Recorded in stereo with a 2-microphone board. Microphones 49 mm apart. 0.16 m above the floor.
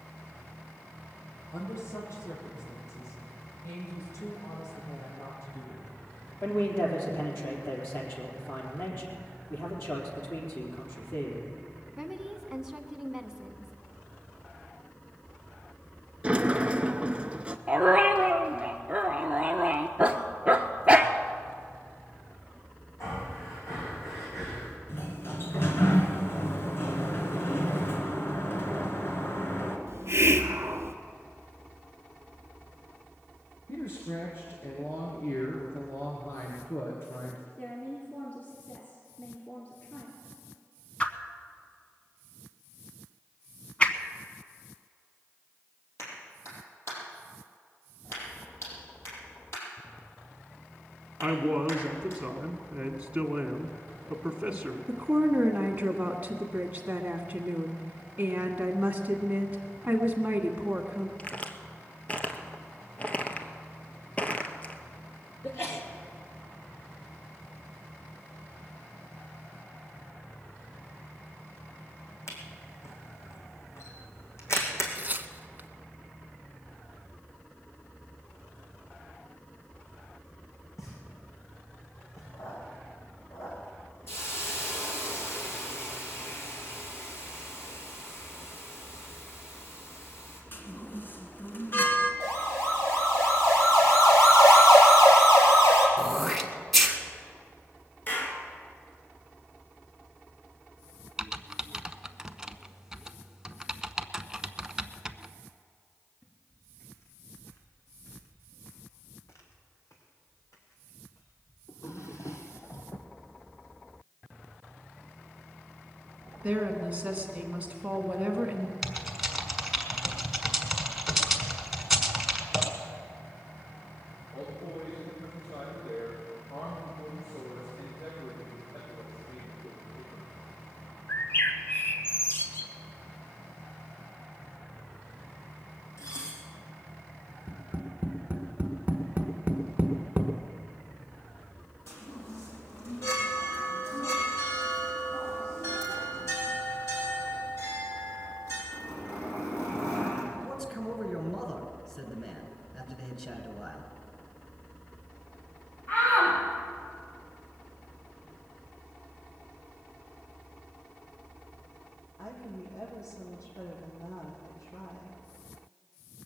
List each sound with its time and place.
1.5 s a woman speaking: 70° left (ahead or behind), 4.5 m; by 6.0 s 60° left (ahead or behind), 6.5 m
6.4 s a man speaking: 50° left (ahead or behind), 3.5 m
12.0 s a woman speaking: 10° right (ahead or behind), 1.1 m
16.2 s a sliding door: 20° right (ahead or behind), 0.5 m
17.7 s a dog barking: 25° right (ahead or behind), 1.0 m
23.0 s breathing: 75° left (ahead or behind), 5.5 m
24.9 s a sliding door: 50° left (ahead or behind), 1.6 m
29.9 s a hiss: 55° right (ahead or behind), 1.0 m
33.7 s a man speaking: 50° left (ahead or behind), 1.9 m
37.6 s a woman speaking: 30° left (ahead or behind), 2.5 m
41.0 s a whoosh: 25° left (ahead or behind), 0.9 m
46.0 s a clap: 55° left (ahead or behind), 5.5 m
51.2 s a man speaking: 20° right (ahead or behind), 1.1 m
54.9 s a woman speaking: 30° right (ahead or behind), 1.4 m
61.2 s a crack: 25° left (ahead or behind), 1.0 m
65.4 s a sneeze: 45° left (ahead or behind), 3.5 m
72.3 s a camera shutter: 60° left (ahead or behind), 3 m
75.0 s tearing paper: 35° right (ahead or behind), 0.8 m
80.8 s a pop: 85° left, 6 m
82.3 s a squeak: 75° left (ahead or behind), 7.5 m
84.1 s a hiss: 55° left (ahead or behind), 3.5 m
90.5 s a chime: 45° left (ahead or behind), 1.7 m
92.2 s a siren: 60° left (ahead or behind), 4.5 m; by 95.9 s 70° left (ahead or behind), 3 m
96.0 s throat clearing: centre (ahead or behind), 1.4 m
98.1 s a clap: 35° left (ahead or behind), 2 m
101.2 s typing on a keyboard: 15° right (ahead or behind), 0.5 m
106.2 s footsteps: 45° left (ahead or behind), 2.5 m; by 111.6 s 80° left, 4.5 m
111.7 s a drawer: 70° left (ahead or behind), 1.4 m
116.4 s a woman speaking: 25° right (ahead or behind), 1.7 m
118.8 s typing on a keyboard: centre (ahead or behind), 1.6 m
124.3 s a man speaking: 70° left (ahead or behind), 6 m
131.1 s a bird: 50° left (ahead or behind), 1.2 m
136.0 s dishes clattering: 80° left, 4 m
137.5 s tapping: 30° right (ahead or behind), 1.3 m
141.9 s a chime: 60° left (ahead or behind), 5.5 m
148.7 s a zipper: 55° left (ahead or behind), 7 m
150.3 s a man speaking: 10° left (ahead or behind), 2.5 m
155.9 s a shout: 40° left (ahead or behind), 5 m
162.2 s a woman speaking: 75° left (ahead or behind), 5.5 m